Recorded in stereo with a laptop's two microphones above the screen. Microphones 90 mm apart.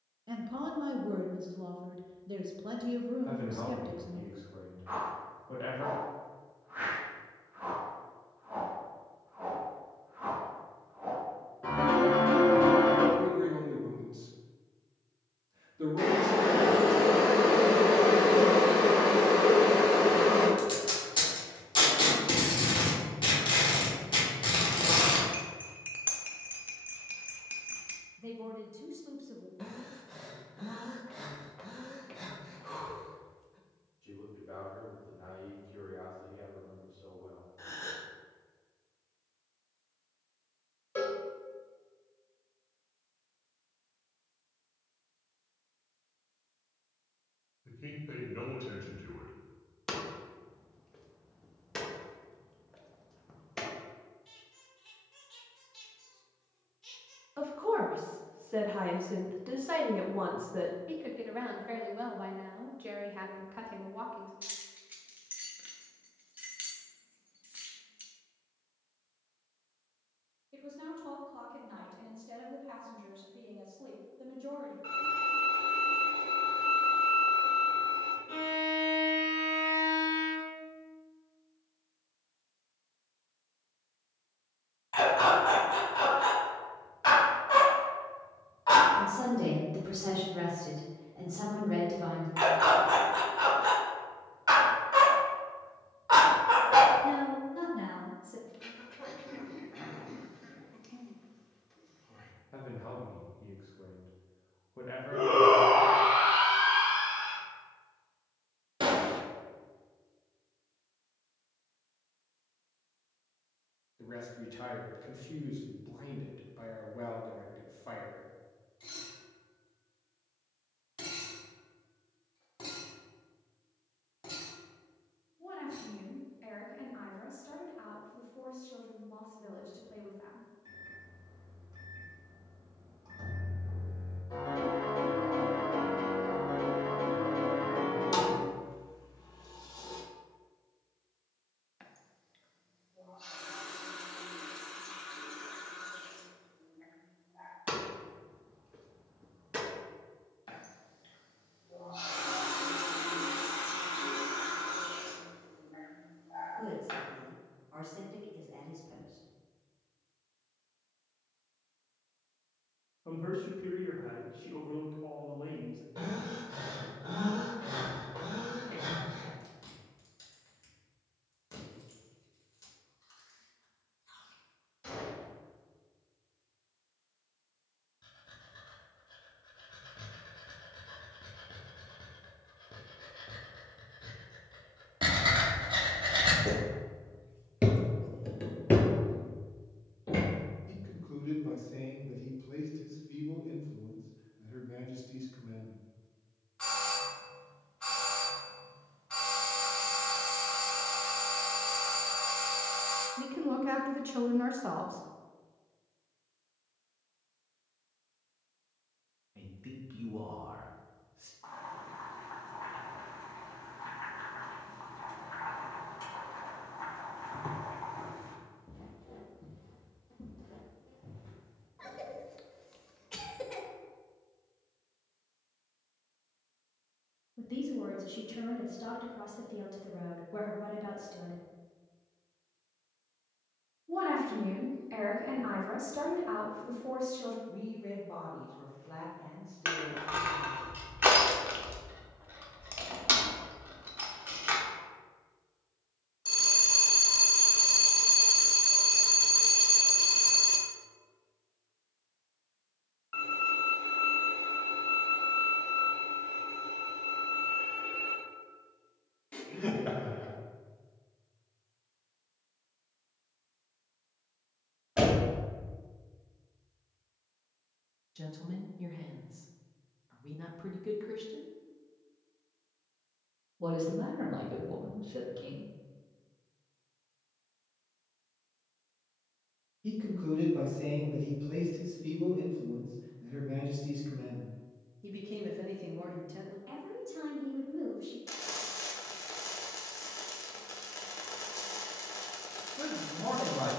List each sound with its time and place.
0.3 s a woman speaking: 60° right (ahead or behind), 0.7 m
3.2 s a man speaking: 65° left (ahead or behind), 1.3 m
4.9 s a whoosh: 20° right (ahead or behind), 0.9 m
11.6 s a piano: 20° left (ahead or behind), 1.8 m
13.1 s a man speaking: 55° right (ahead or behind), 1.6 m
16.0 s boiling: 70° left (ahead or behind), 1.8 m
20.6 s tape being pulled: 70° left (ahead or behind), 1.0 m
25.3 s cutlery clinking: 20° right (ahead or behind), 0.6 m
28.2 s a woman speaking: 35° right (ahead or behind), 0.5 m
29.6 s breathing: 5° left (ahead or behind), 1.0 m
34.0 s a man speaking: 30° left (ahead or behind), 1.8 m
37.6 s a gasp: 35° left (ahead or behind), 0.5 m
41.0 s a cowbell: 25° left (ahead or behind), 0.9 m
47.6 s a man speaking: 30° left (ahead or behind), 1.4 m
49.9 s hammering: 5° left (ahead or behind), 0.6 m
54.2 s a squeak: 5° left (ahead or behind), 1.1 m
57.4 s a woman speaking: 20° right (ahead or behind), 0.9 m
60.9 s a woman speaking: 20° right (ahead or behind), 0.6 m
64.4 s keys jangling: 20° right (ahead or behind), 0.7 m
70.5 s a woman speaking: 75° right (ahead or behind), 1.4 m
74.8 s a violin: 55° left (ahead or behind), 1.7 m
78.3 s a violin: 35° left (ahead or behind), 1.3 m
84.9 s a dog barking: 60° left (ahead or behind), 1.3 m
88.9 s a woman speaking: 45° right (ahead or behind), 1.5 m
92.4 s a dog barking: 50° right (ahead or behind), 0.8 m
97.0 s a woman speaking: 70° left (ahead or behind), 1.3 m
98.5 s throat clearing: 5° left (ahead or behind), 0.6 m
102.5 s a man speaking: 40° left (ahead or behind), 0.6 m
105.1 s a shout: 10° right (ahead or behind), 0.8 m
108.8 s a gunshot: 70° right (ahead or behind), 0.5 m
114.0 s a man speaking: 45° left (ahead or behind), 1.1 m
118.8 s dishes clattering: 70° left (ahead or behind), 1.1 m
125.4 s a woman speaking: 30° left (ahead or behind), 1.2 m
130.7 s a microwave: 50° right (ahead or behind), 1.1 m
134.3 s a piano: 55° left (ahead or behind), 1.2 m
138.1 s a thud: 50° left (ahead or behind), 0.6 m
141.8 s a running tap: 10° left (ahead or behind), 0.7 m
147.7 s hammering: 15° right (ahead or behind), 1.9 m
150.5 s a running tap: 85° left, 1.3 m
156.6 s a woman speaking: 30° right (ahead or behind), 1.3 m
163.1 s a man speaking: 60° left (ahead or behind), 1.2 m
165.9 s breathing: 60° right (ahead or behind), 1.6 m
169.4 s chewing: 45° left (ahead or behind), 1.6 m
174.8 s a gunshot: 15° left (ahead or behind), 1.5 m
178.0 s breathing: 60° left (ahead or behind), 0.6 m
185.0 s breathing: 75° right (ahead or behind), 0.7 m
186.4 s footsteps: 45° right (ahead or behind), 1.4 m; by 190.3 s 50° left (ahead or behind), 1.8 m
190.7 s a man speaking: 35° left (ahead or behind), 1.0 m
196.6 s a doorbell: 10° left (ahead or behind), 1.2 m
203.2 s a woman speaking: 25° right (ahead or behind), 0.5 m
209.3 s a man speaking: 30° right (ahead or behind), 0.7 m
211.4 s boiling: 55° left (ahead or behind), 1.6 m
217.3 s footsteps: 20° left (ahead or behind), 0.9 m; by 221.7 s 70° left (ahead or behind), 3 m
221.8 s a cough: 5° left (ahead or behind), 1.0 m
227.4 s a woman speaking: 45° left (ahead or behind), 0.8 m
233.9 s a woman speaking: 40° right (ahead or behind), 1.9 m
237.5 s a woman speaking: 35° left (ahead or behind), 0.6 m
239.7 s crushing: 25° right (ahead or behind), 0.5 m
246.2 s a bell: 65° left (ahead or behind), 0.5 m
253.1 s a violin: 30° left (ahead or behind), 1.0 m
259.3 s laughter: 15° left (ahead or behind), 0.6 m
265.0 s a door slam: 10° right (ahead or behind), 1.2 m
268.1 s a woman speaking: centre (ahead or behind), 0.6 m
273.6 s a man speaking: 55° right (ahead or behind), 1.0 m
279.8 s a man speaking: 20° right (ahead or behind), 0.8 m
285.0 s a man speaking: 30° right (ahead or behind), 0.7 m
286.7 s a woman speaking: 40° right (ahead or behind), 1.0 m
288.3 s frying: 40° left (ahead or behind), 0.7 m
292.8 s a man speaking: 65° left (ahead or behind), 1.2 m